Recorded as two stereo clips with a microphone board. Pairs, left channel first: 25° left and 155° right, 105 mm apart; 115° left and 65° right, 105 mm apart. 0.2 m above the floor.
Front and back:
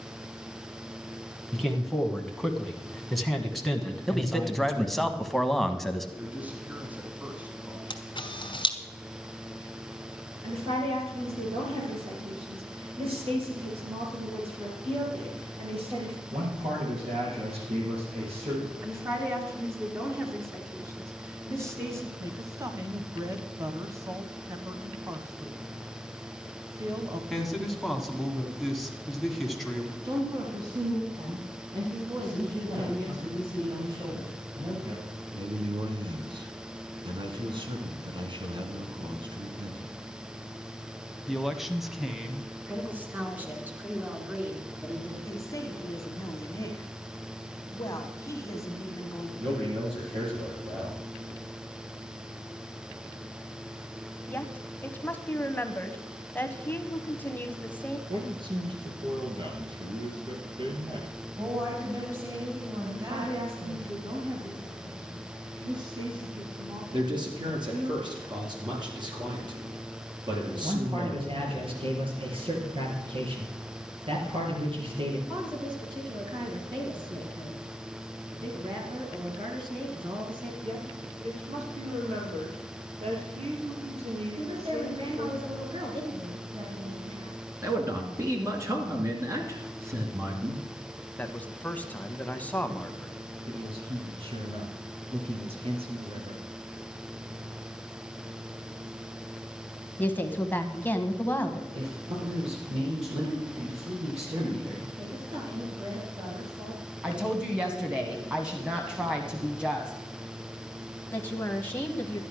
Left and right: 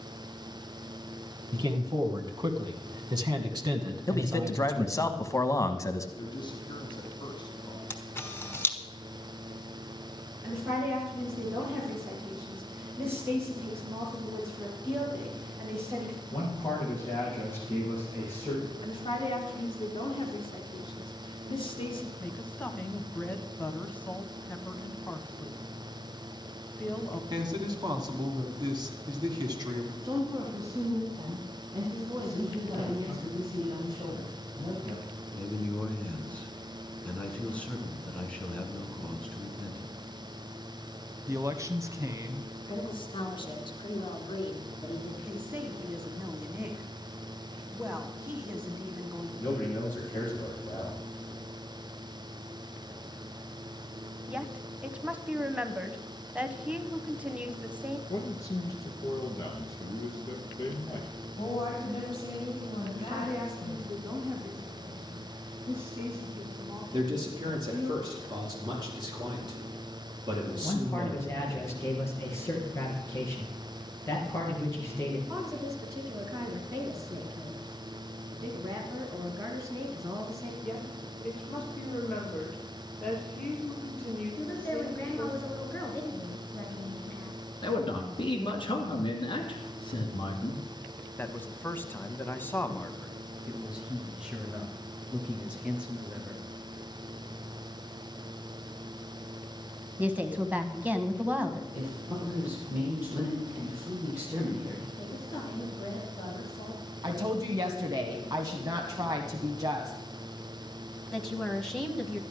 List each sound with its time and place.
1.5 s a man speaking: 65° right, 1.2 m
4.1 s a man speaking: 110° left, 1.1 m
6.2 s a man speaking: 130° left, 1.7 m
7.9 s a camera shutter: 50° left, 1.3 m
10.4 s a woman speaking: 135° right, 5 m
16.3 s a man speaking: straight behind, 8 m
18.8 s a woman speaking: 145° left, 3 m
22.2 s a woman speaking: 175° left, 1.2 m
27.3 s a man speaking: 65° right, 2 m
30.0 s a woman speaking: 115° right, 2 m
32.2 s a man speaking: 115° right, 8.5 m
35.3 s a man speaking: 175° right, 2 m
41.3 s a man speaking: 70° right, 1.0 m
42.7 s a woman speaking: 130° left, 2.5 m
45.2 s a woman speaking: 10° right, 1.9 m
49.4 s a man speaking: 175° right, 6.5 m
54.3 s a woman speaking: 15° right, 1.0 m
58.1 s a man speaking: 165° left, 3 m
61.4 s a woman speaking: 150° left, 7.5 m
62.9 s a woman speaking: 130° right, 1.9 m
66.9 s a man speaking: 115° right, 4 m
70.6 s a man speaking: 175° left, 3.5 m
75.3 s a woman speaking: 120° right, 3 m
80.6 s a woman speaking: 170° right, 4 m
84.4 s a woman speaking: straight behind, 2.5 m
87.6 s a man speaking: 145° left, 2.5 m
91.2 s a man speaking: 75° left, 1.0 m
93.5 s a man speaking: 145° right, 3 m
100.0 s a woman speaking: 20° right, 1.3 m
101.7 s a man speaking: 140° right, 7.5 m
105.0 s a woman speaking: 160° left, 4.5 m
107.0 s a woman speaking: 85° right, 1.1 m
111.1 s a woman speaking: 40° left, 1.0 m